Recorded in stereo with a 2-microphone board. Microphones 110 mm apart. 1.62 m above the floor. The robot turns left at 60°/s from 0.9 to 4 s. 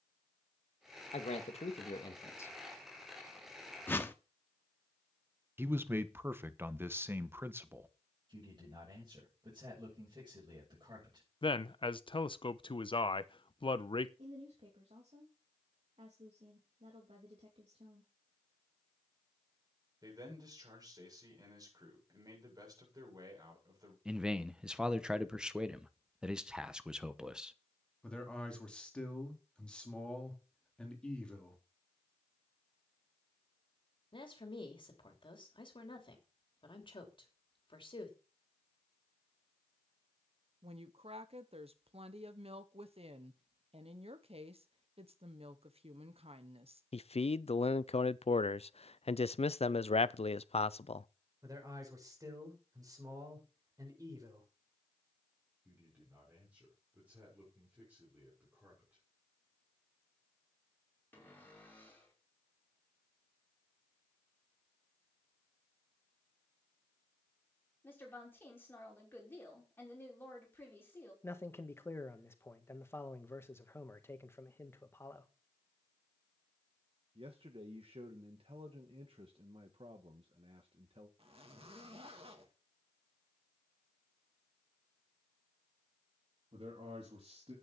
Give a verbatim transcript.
I grant the truth of your inference. He was made perfect on this same principle. Cutie did not answer, but sat looking fixedly at the carpet. Then, as telescoped to his eye, Blood raked... In the newspapers also? Asked Lucien, nettled by the detective's tone. They then discharged Stacy and his crew and made the best of their way out of the... In vain, his father tried to persuade him that his task was hopeless. But their eyes were still and small and evil. As for me, said Porthos, I swear nothing, but I'm choked, forsooth. When you crack it, there's plenty of milk within, and in your case, it's the milk of human kindness. He feed the linen-coated porters and dismissed them as rapidly as possible. For their eyes were still and small and evil. Cutie did not answer, but sat looking fixedly at the carpet. Mister Bonteen snarled a good deal, and the new Lord Privy Seal... Nothing can be clearer on this point than the following verses of Homer taken from a hymn to Apollo. Yesterday you showed an intelligent interest in my problems and asked intel... For their eyes were stiff.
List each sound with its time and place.
1.1 s a man speaking: 100° left, 1.8 m; by 2.5 s 15° left, 1.8 m
3.9 s a whoosh: 20° left (ahead or behind), 1.1 m
5.6 s a man speaking: 20° right (ahead or behind), 1.0 m
8.3 s a man speaking: 40° right (ahead or behind), 7 m
11.4 s a man speaking: 50° left (ahead or behind), 0.7 m
14.2 s a woman speaking: 75° right (ahead or behind), 3 m
20.0 s a man speaking: 35° right (ahead or behind), 7.5 m
24.1 s a man speaking: 10° right (ahead or behind), 0.9 m
28.0 s a man speaking: 10° left (ahead or behind), 3.5 m
34.1 s a woman speaking: 50° left (ahead or behind), 3 m
40.6 s a woman speaking: 65° right (ahead or behind), 1.0 m
46.9 s a man speaking: 70° left (ahead or behind), 0.5 m
51.4 s a man speaking: 35° right (ahead or behind), 7 m
55.6 s a man speaking: 20° right (ahead or behind), 6 m
61.1 s a cupboard door: 15° left (ahead or behind), 5.5 m
67.8 s a woman speaking: 20° left (ahead or behind), 6 m
71.2 s a man speaking: 25° left (ahead or behind), 1.7 m
77.2 s a man speaking: 60° right (ahead or behind), 1.4 m
81.2 s a zipper: 60° right (ahead or behind), 2 m
86.5 s a man speaking: 65° right (ahead or behind), 3.5 m